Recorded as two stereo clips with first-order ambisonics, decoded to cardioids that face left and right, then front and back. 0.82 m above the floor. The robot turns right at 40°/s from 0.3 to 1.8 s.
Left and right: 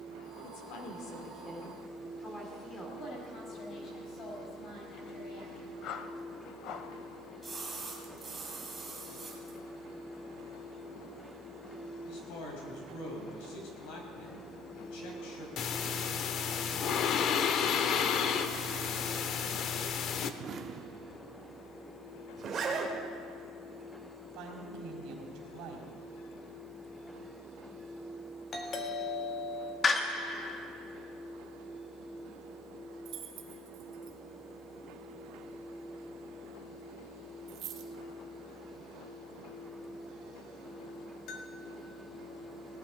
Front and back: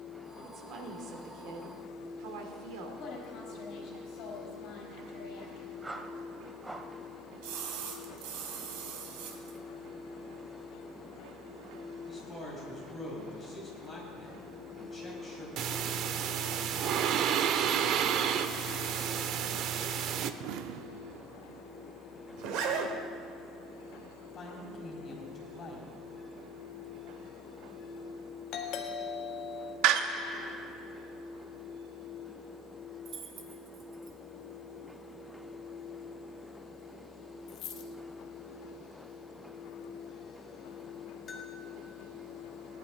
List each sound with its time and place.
0.4 s a woman speaking: 110° left, 2 m; by 3.0 s 165° left, 2 m
3.0 s a woman speaking: 35° left, 5 m
5.8 s a whoosh: 100° left, 0.8 m
7.4 s a splash: 175° right, 2.5 m
12.1 s a man speaking: 80° left, 4.5 m
15.6 s breathing: 140° left, 0.7 m
20.4 s an explosion: 150° right, 0.6 m
22.4 s a zipper: 150° right, 1.7 m
24.3 s a woman speaking: 60° right, 4 m
28.5 s a doorbell: 30° left, 1.6 m
29.8 s a door slam: 160° left, 1.0 m
33.0 s keys jangling: 130° right, 1.9 m
37.5 s a dropped coin: 40° right, 1.5 m
41.3 s a bell: 65° left, 1.7 m